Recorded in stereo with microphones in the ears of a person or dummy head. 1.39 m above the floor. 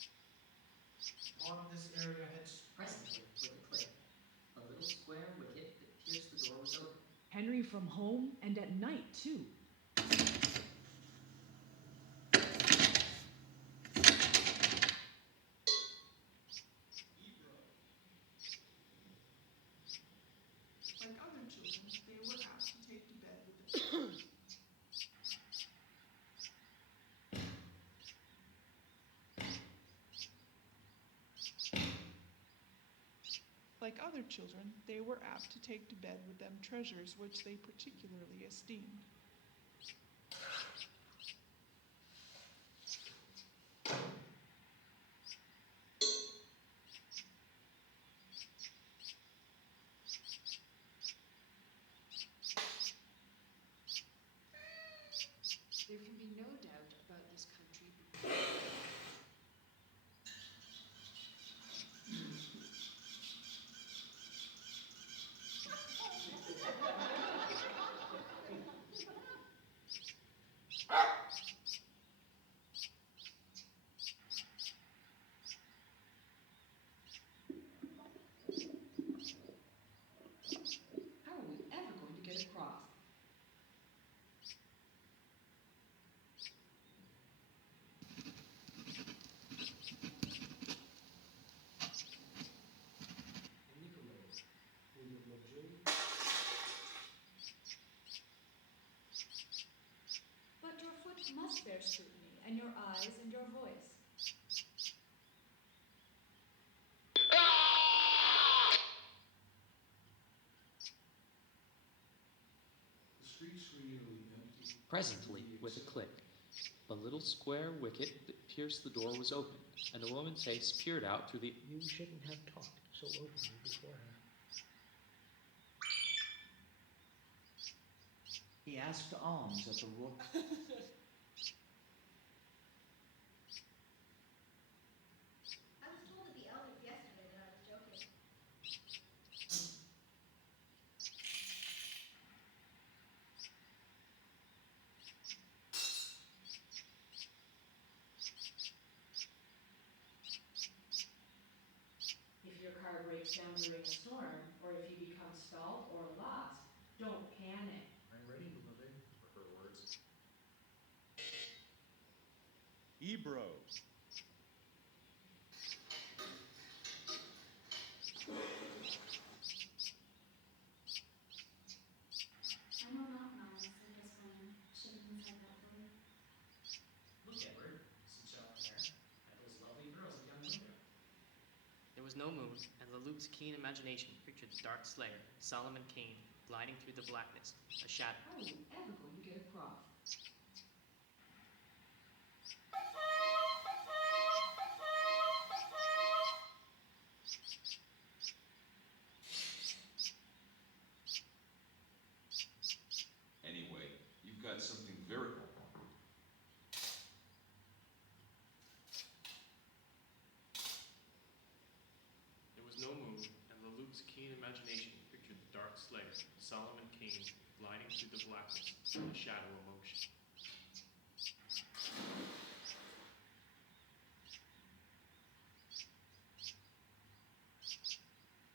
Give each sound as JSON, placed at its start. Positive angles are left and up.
{"t": 1.2, "sound": "a man speaking", "side_deg": -80, "distance_m": 8.0}
{"t": 2.8, "sound": "a man speaking", "side_deg": -85, "distance_m": 6.0}
{"t": 7.3, "sound": "a woman speaking", "side_deg": -45, "distance_m": 0.5}
{"t": 10.0, "sound": "a rattle", "side_deg": -40, "distance_m": 0.6}
{"t": 15.7, "sound": "a cowbell", "side_deg": -50, "distance_m": 2.5}
{"t": 17.1, "sound": "a man speaking", "side_deg": -65, "distance_m": 7.0}
{"t": 21.0, "sound": "a woman speaking", "side_deg": 85, "distance_m": 2.0}
{"t": 23.7, "sound": "a cough", "side_deg": -20, "distance_m": 0.6}
{"t": 27.3, "sound": "a thud", "side_deg": 45, "distance_m": 2.5}
{"t": 33.8, "sound": "a woman speaking", "side_deg": -40, "distance_m": 0.6}
{"t": 40.3, "sound": "a zipper", "side_deg": 40, "distance_m": 6.5}
{"t": 46.0, "sound": "a cowbell", "side_deg": -5, "distance_m": 2.0}
{"t": 52.6, "sound": "a snare drum", "side_deg": -65, "distance_m": 1.2}
{"t": 54.2, "sound": "a cat meowing", "side_deg": -25, "distance_m": 5.5}
{"t": 55.9, "sound": "a woman speaking", "side_deg": -80, "distance_m": 1.4}
{"t": 58.1, "sound": "a cough", "side_deg": 45, "distance_m": 3.5}
{"t": 60.2, "sound": "a bird", "side_deg": -90, "distance_m": 5.5}
{"t": 65.7, "sound": "laughter", "side_deg": -45, "distance_m": 2.0}
{"t": 70.9, "sound": "a dog barking", "side_deg": -10, "distance_m": 2.0}
{"t": 77.5, "sound": "boiling", "side_deg": -30, "distance_m": 0.7}
{"t": 81.2, "sound": "a woman speaking", "side_deg": -35, "distance_m": 3.0}
{"t": 88.0, "sound": "writing", "side_deg": -60, "distance_m": 0.6}
{"t": 93.7, "sound": "a man speaking", "side_deg": -15, "distance_m": 4.5}
{"t": 95.9, "sound": "crushing", "side_deg": -15, "distance_m": 0.7}
{"t": 100.6, "sound": "a woman speaking", "side_deg": 45, "distance_m": 1.5}
{"t": 107.2, "sound": "a scream", "side_deg": 60, "distance_m": 0.7}
{"t": 113.2, "sound": "a man speaking", "side_deg": 60, "distance_m": 4.0}
{"t": 114.9, "sound": "a man speaking", "side_deg": 25, "distance_m": 0.7}
{"t": 121.6, "sound": "a man speaking", "side_deg": -10, "distance_m": 1.1}
{"t": 125.8, "sound": "a ringtone", "side_deg": -75, "distance_m": 2.5}
{"t": 128.7, "sound": "a man speaking", "side_deg": -45, "distance_m": 0.9}
{"t": 130.2, "sound": "laughter", "side_deg": -55, "distance_m": 1.2}
{"t": 135.8, "sound": "a woman speaking", "side_deg": 55, "distance_m": 5.5}
{"t": 139.5, "sound": "a whoosh", "side_deg": -75, "distance_m": 3.0}
{"t": 141.2, "sound": "keys jangling", "side_deg": -15, "distance_m": 1.9}
{"t": 145.7, "sound": "breaking glass", "side_deg": 70, "distance_m": 6.0}
{"t": 152.4, "sound": "a woman speaking", "side_deg": 65, "distance_m": 6.0}
{"t": 158.1, "sound": "a man speaking", "side_deg": 70, "distance_m": 1.7}
{"t": 161.2, "sound": "a buzzer", "side_deg": 40, "distance_m": 0.7}
{"t": 163.0, "sound": "a man speaking", "side_deg": -55, "distance_m": 0.5}
{"t": 165.5, "sound": "ticking", "side_deg": -25, "distance_m": 3.5}
{"t": 168.2, "sound": "a cough", "side_deg": 25, "distance_m": 1.6}
{"t": 172.8, "sound": "a woman speaking", "side_deg": 80, "distance_m": 6.5}
{"t": 177.2, "sound": "a man speaking", "side_deg": 80, "distance_m": 3.5}
{"t": 182.0, "sound": "a man speaking", "side_deg": -75, "distance_m": 1.1}
{"t": 188.2, "sound": "a woman speaking", "side_deg": 10, "distance_m": 6.5}
{"t": 192.7, "sound": "a violin", "side_deg": 0, "distance_m": 2.0}
{"t": 199.2, "sound": "a rattle", "side_deg": 30, "distance_m": 5.5}
{"t": 203.4, "sound": "a man speaking", "side_deg": -10, "distance_m": 3.0}
{"t": 205.4, "sound": "knocking", "side_deg": 70, "distance_m": 3.5}
{"t": 206.7, "sound": "a camera shutter", "side_deg": 0, "distance_m": 5.5}
{"t": 212.6, "sound": "a man speaking", "side_deg": 55, "distance_m": 1.4}
{"t": 218.9, "sound": "a cupboard door", "side_deg": 70, "distance_m": 7.0}
{"t": 221.7, "sound": "a splash", "side_deg": 60, "distance_m": 5.0}